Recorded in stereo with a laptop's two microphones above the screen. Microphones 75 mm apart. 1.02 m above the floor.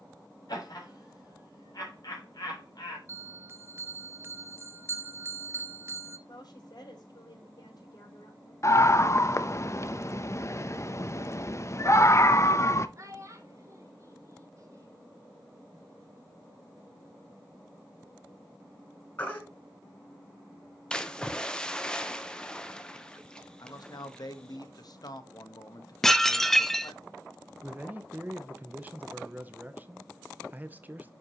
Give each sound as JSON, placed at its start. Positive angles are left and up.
{"t": 0.5, "sound": "laughter", "side_deg": 60, "distance_m": 3.5}
{"t": 3.1, "sound": "a bell", "side_deg": -35, "distance_m": 0.8}
{"t": 6.3, "sound": "a woman speaking", "side_deg": 65, "distance_m": 4.0}
{"t": 8.6, "sound": "a scream", "side_deg": 40, "distance_m": 0.6}
{"t": 13.0, "sound": "a child speaking", "side_deg": -45, "distance_m": 2.0}
{"t": 19.2, "sound": "a baby crying", "side_deg": 25, "distance_m": 5.0}
{"t": 20.9, "sound": "a splash", "side_deg": 10, "distance_m": 0.7}
{"t": 23.6, "sound": "a man speaking", "side_deg": 55, "distance_m": 0.9}
{"t": 26.0, "sound": "dishes clattering", "side_deg": 5, "distance_m": 0.5}
{"t": 27.6, "sound": "a man speaking", "side_deg": -25, "distance_m": 0.6}